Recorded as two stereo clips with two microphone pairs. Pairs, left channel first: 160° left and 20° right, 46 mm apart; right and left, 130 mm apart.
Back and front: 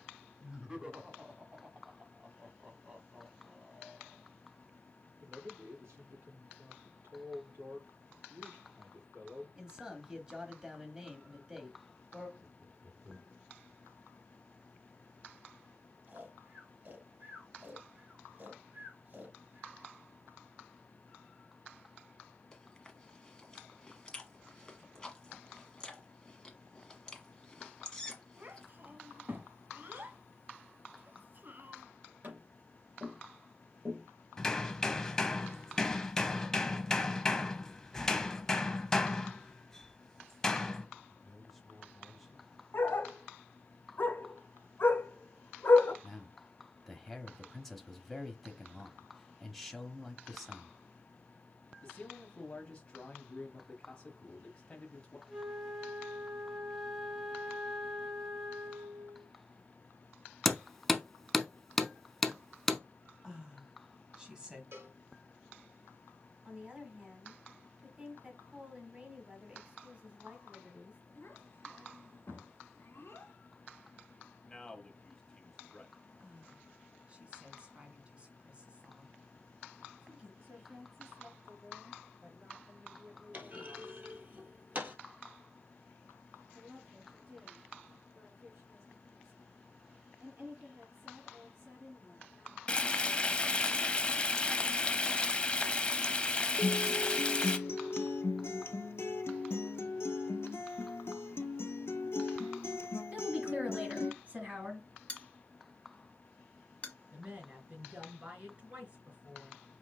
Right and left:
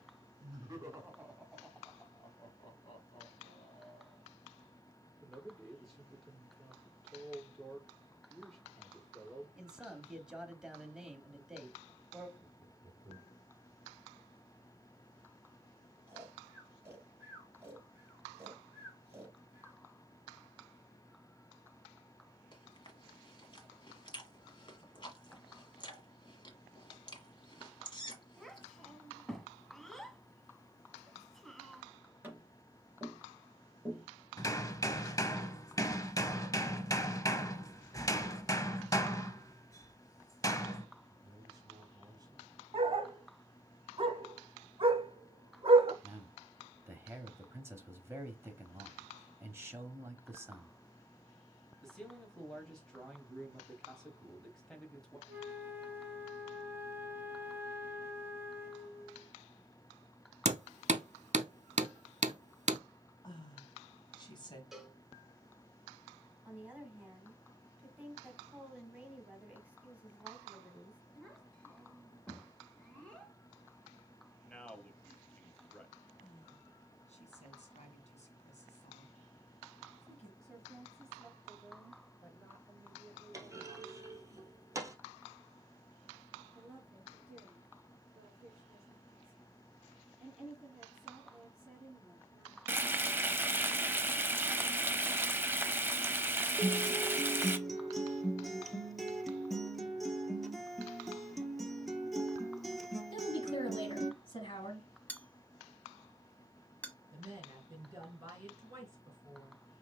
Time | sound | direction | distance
0.4 | laughter | 45° left | 1.7 m
5.2 | a man speaking | 5° right | 3.5 m
9.6 | a man speaking | 15° left | 1.1 m
12.4 | laughter | 10° left | 2.5 m
16.1 | snoring | 20° left | 3 m
22.5 | chewing | 130° right | 1.3 m
28.4 | a child speaking | straight ahead | 0.9 m
32.2 | tapping | 15° left | 3 m
34.4 | hammering | 130° right | 0.7 m
41.0 | a man speaking | 70° left | 1.2 m
42.7 | a dog barking | 130° left | 0.8 m
46.0 | a man speaking | 65° left | 0.9 m
51.8 | a man speaking | 170° right | 1.1 m
55.3 | a flute | 70° left | 1.1 m
60.5 | hammering | 70° left | 0.6 m
63.2 | a woman speaking | 80° right | 1.8 m
64.7 | a cowbell | 5° left | 1.3 m
66.5 | a woman speaking | 20° left | 2.0 m
71.2 | a child speaking | straight behind | 1.4 m
74.4 | a man speaking | 150° right | 0.9 m
76.2 | a woman speaking | 80° right | 1.7 m
80.4 | a woman speaking | 5° right | 4 m
83.3 | a clunk | 25° left | 1.4 m
86.5 | a woman speaking | 5° left | 2.5 m
92.7 | frying | 140° left | 0.6 m
96.6 | a guitar | straight behind | 0.9 m
103.1 | a woman speaking | 60° right | 2 m
105.1 | a bell | 160° right | 1.3 m
107.1 | a woman speaking | 30° left | 3.5 m